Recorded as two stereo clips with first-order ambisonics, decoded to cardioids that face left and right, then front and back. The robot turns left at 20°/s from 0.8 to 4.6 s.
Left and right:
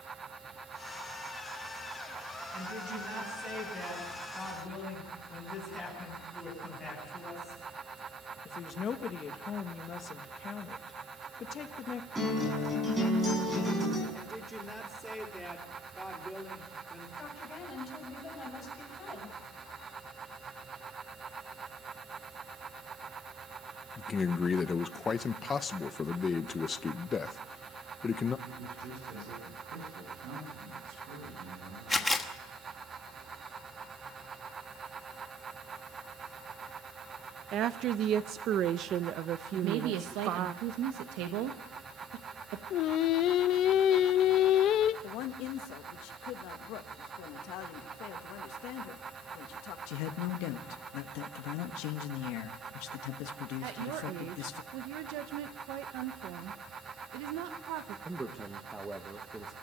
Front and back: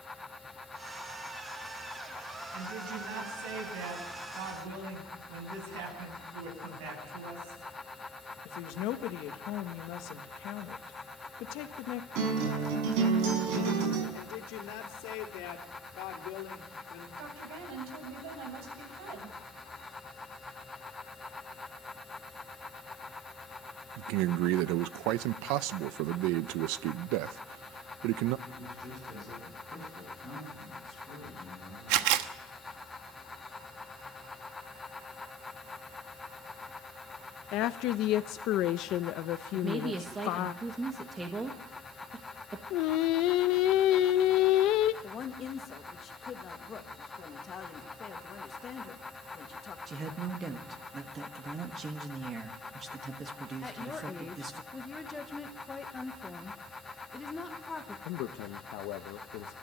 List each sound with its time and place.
2.5 s a woman speaking: 140° right, 9.5 m; by 7.6 s straight behind, 9.5 m
8.4 s a woman speaking: 25° left, 1.4 m
12.2 s a guitar: 170° right, 6 m
14.1 s a woman speaking: 10° right, 3 m
17.2 s a woman speaking: 160° left, 7.5 m
24.0 s a man speaking: 165° left, 0.6 m
28.5 s a man speaking: 95° right, 9.5 m
31.9 s a camera shutter: straight behind, 1.1 m
37.5 s a woman speaking: 40° right, 0.6 m
39.5 s a woman speaking: 105° right, 1.4 m
42.7 s singing: 40° left, 0.7 m
45.0 s a woman speaking: 65° left, 1.8 m
49.9 s a man speaking: 110° left, 1.3 m
53.6 s a woman speaking: 75° right, 1.3 m
58.0 s a man speaking: 15° right, 1.1 m